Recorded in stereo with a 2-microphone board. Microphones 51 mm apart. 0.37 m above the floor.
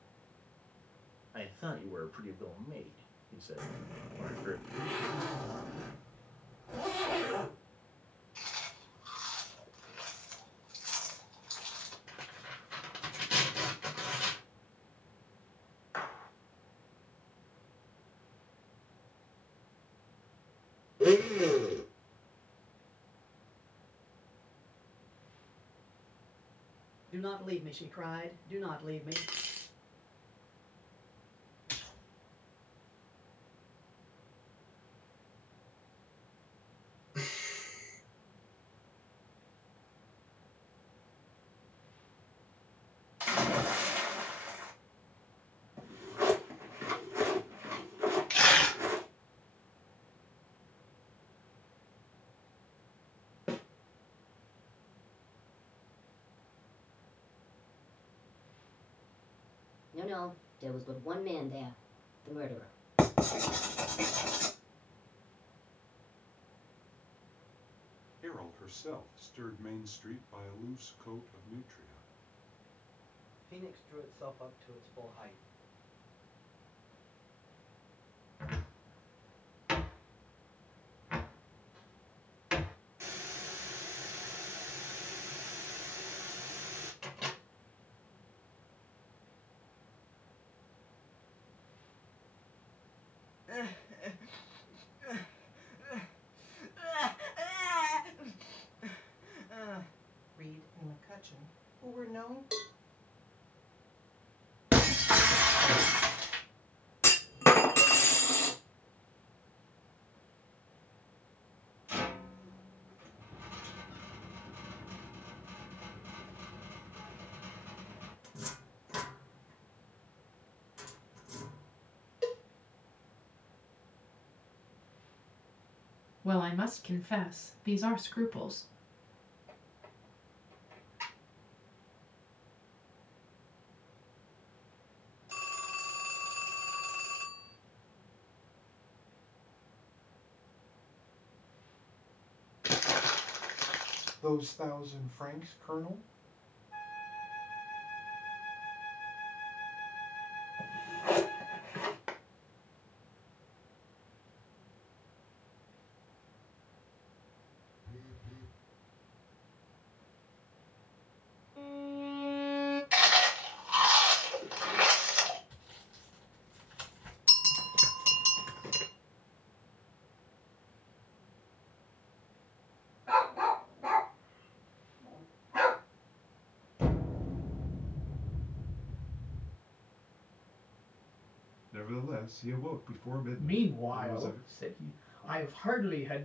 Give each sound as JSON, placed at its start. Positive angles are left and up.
{"t": 1.3, "sound": "a man speaking", "side_deg": -30, "distance_m": 0.9}
{"t": 3.6, "sound": "a zipper", "side_deg": 0, "distance_m": 1.8}
{"t": 8.3, "sound": "chewing", "side_deg": 20, "distance_m": 1.4}
{"t": 12.1, "sound": "tearing paper", "side_deg": -20, "distance_m": 1.4}
{"t": 15.9, "sound": "a gunshot", "side_deg": 60, "distance_m": 0.6}
{"t": 21.0, "sound": "a blender", "side_deg": -25, "distance_m": 0.7}
{"t": 27.1, "sound": "a man speaking", "side_deg": -10, "distance_m": 0.9}
{"t": 29.1, "sound": "cutlery clinking", "side_deg": -40, "distance_m": 0.5}
{"t": 31.7, "sound": "a splash", "side_deg": 35, "distance_m": 0.6}
{"t": 37.1, "sound": "breathing", "side_deg": 10, "distance_m": 0.8}
{"t": 43.2, "sound": "a splash", "side_deg": -40, "distance_m": 1.5}
{"t": 45.8, "sound": "a drawer", "side_deg": -75, "distance_m": 1.0}
{"t": 48.3, "sound": "tearing paper", "side_deg": 20, "distance_m": 0.8}
{"t": 53.5, "sound": "a snare drum", "side_deg": 0, "distance_m": 1.1}
{"t": 59.9, "sound": "a woman speaking", "side_deg": 10, "distance_m": 1.0}
{"t": 63.0, "sound": "writing", "side_deg": 30, "distance_m": 1.0}
{"t": 68.2, "sound": "a man speaking", "side_deg": 10, "distance_m": 1.1}
{"t": 73.4, "sound": "a man speaking", "side_deg": -35, "distance_m": 1.8}
{"t": 78.4, "sound": "a cupboard door", "side_deg": -20, "distance_m": 0.8}
{"t": 83.0, "sound": "a hiss", "side_deg": -65, "distance_m": 1.0}
{"t": 87.0, "sound": "a microwave", "side_deg": -5, "distance_m": 1.5}
{"t": 93.5, "sound": "crying", "side_deg": 25, "distance_m": 0.6}
{"t": 100.4, "sound": "a woman speaking", "side_deg": -40, "distance_m": 1.8}
{"t": 102.5, "sound": "a cowbell", "side_deg": -20, "distance_m": 0.6}
{"t": 104.7, "sound": "breaking glass", "side_deg": -35, "distance_m": 1.1}
{"t": 107.0, "sound": "a clunk", "side_deg": 60, "distance_m": 0.6}
{"t": 111.9, "sound": "a rattle", "side_deg": -45, "distance_m": 1.2}
{"t": 118.2, "sound": "a cupboard door", "side_deg": -10, "distance_m": 1.1}
{"t": 122.2, "sound": "a cowbell", "side_deg": -10, "distance_m": 1.2}
{"t": 126.2, "sound": "a woman speaking", "side_deg": 20, "distance_m": 2.0}
{"t": 129.5, "sound": "a squeak", "side_deg": -65, "distance_m": 1.0}
{"t": 135.3, "sound": "a phone ringing", "side_deg": -55, "distance_m": 1.4}
{"t": 142.6, "sound": "crumpling", "side_deg": 70, "distance_m": 0.6}
{"t": 144.2, "sound": "a man speaking", "side_deg": -30, "distance_m": 1.7}
{"t": 146.7, "sound": "a flute", "side_deg": 20, "distance_m": 1.5}
{"t": 150.6, "sound": "a drawer", "side_deg": 50, "distance_m": 1.0}
{"t": 152.1, "sound": "a clap", "side_deg": -20, "distance_m": 0.7}
{"t": 157.8, "sound": "a phone buzzing", "side_deg": 25, "distance_m": 1.0}
{"t": 161.6, "sound": "a violin", "side_deg": 30, "distance_m": 0.9}
{"t": 162.9, "sound": "chewing", "side_deg": -25, "distance_m": 1.8}
{"t": 165.5, "sound": "sawing", "side_deg": -25, "distance_m": 2.0}
{"t": 167.3, "sound": "a bell", "side_deg": -55, "distance_m": 1.4}
{"t": 173.1, "sound": "a dog barking", "side_deg": -15, "distance_m": 1.5}
{"t": 176.8, "sound": "an explosion", "side_deg": -25, "distance_m": 1.4}
{"t": 181.7, "sound": "a man speaking", "side_deg": -25, "distance_m": 2.0}
{"t": 183.4, "sound": "a man speaking", "side_deg": 30, "distance_m": 2.0}